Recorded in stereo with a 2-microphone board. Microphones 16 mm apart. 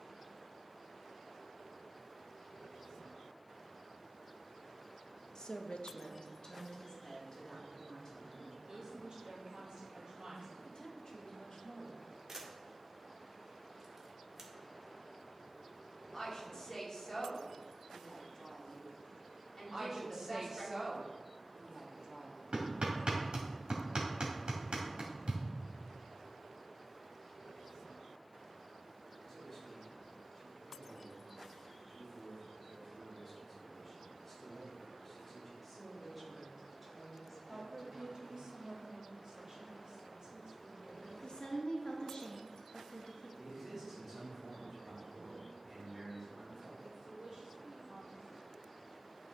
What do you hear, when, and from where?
5.3 s a woman speaking: 45° left (ahead or behind), 0.7 m; by 8.5 s 30° left (ahead or behind), 3.5 m
8.7 s a woman speaking: 50° right (ahead or behind), 1.4 m
10.6 s a woman speaking: 60° left (ahead or behind), 1.9 m
12.3 s a camera shutter: 25° right (ahead or behind), 1.1 m
16.1 s a woman speaking: 35° left (ahead or behind), 2.0 m
19.7 s a woman speaking: 35° right (ahead or behind), 1.4 m
22.5 s hammering: 75° right (ahead or behind), 2 m
29.2 s a man speaking: 20° left (ahead or behind), 3.5 m
35.6 s a woman speaking: 10° right (ahead or behind), 3 m
37.5 s a woman speaking: 45° right (ahead or behind), 1.5 m
41.2 s a woman speaking: 55° left (ahead or behind), 0.9 m
43.4 s a man speaking: 10° right (ahead or behind), 3 m
46.8 s a woman speaking: 60° right (ahead or behind), 1.0 m